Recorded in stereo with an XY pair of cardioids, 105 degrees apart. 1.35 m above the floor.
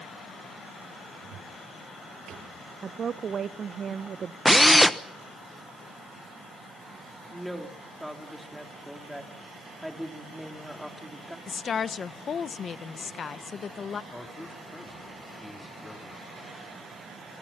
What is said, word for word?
I broke away from him with a... No, Father Smith told that I didn't name her after the gun. The stars are holes made in the sky so that the light...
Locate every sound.
1.2 s a cupboard door: 65° right, 9.5 m
2.8 s a woman speaking: 45° right, 0.7 m
4.5 s a drill: 5° left, 1.1 m
7.3 s a woman speaking: 5° right, 4 m
11.5 s a woman speaking: 45° left, 0.8 m
14.1 s a man speaking: 10° left, 3.5 m